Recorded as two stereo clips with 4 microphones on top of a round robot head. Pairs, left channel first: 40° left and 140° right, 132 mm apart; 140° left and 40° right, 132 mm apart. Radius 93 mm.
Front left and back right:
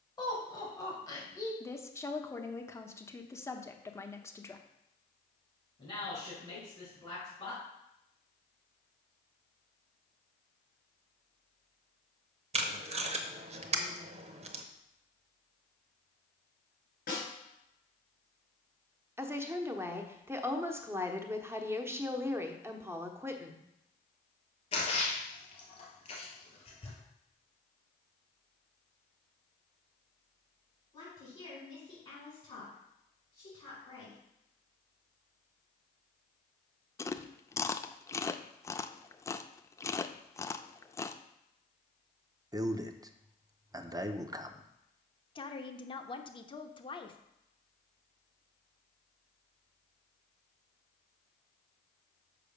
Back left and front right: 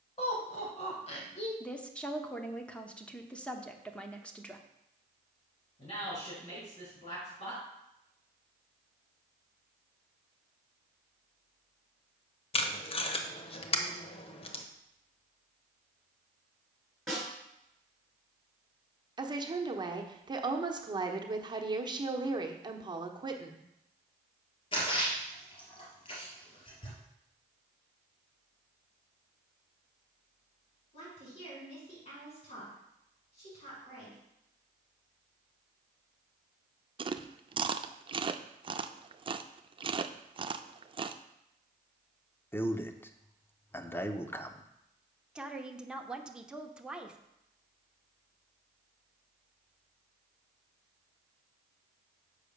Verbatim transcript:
This shall accordingly constitute the subject of my next address. Now, shipmates, this black spot. As they turned away, they almost collided with Hideyoshi O'Leary and Paula Quinton. Like to hear Missy Alice talk. She talk great. Build it, and I will come. Todorine did not want to be told twice.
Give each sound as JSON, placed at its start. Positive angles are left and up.
{"t": 0.2, "sound": "laughter", "azimuth_deg": 100, "distance_m": 3.5}
{"t": 1.6, "sound": "a woman speaking", "azimuth_deg": 70, "distance_m": 0.9}
{"t": 5.8, "sound": "a man speaking", "azimuth_deg": 95, "distance_m": 5.0}
{"t": 12.5, "sound": "tape being pulled", "azimuth_deg": -175, "distance_m": 0.9}
{"t": 17.1, "sound": "a snare drum", "azimuth_deg": 50, "distance_m": 5.0}
{"t": 19.2, "sound": "a woman speaking", "azimuth_deg": -75, "distance_m": 1.1}
{"t": 24.7, "sound": "a splash", "azimuth_deg": 85, "distance_m": 2.5}
{"t": 30.9, "sound": "a woman speaking", "azimuth_deg": 95, "distance_m": 5.0}
{"t": 37.0, "sound": "chewing", "azimuth_deg": -15, "distance_m": 0.6}
{"t": 42.5, "sound": "a man speaking", "azimuth_deg": -165, "distance_m": 0.8}
{"t": 45.4, "sound": "a woman speaking", "azimuth_deg": 40, "distance_m": 1.0}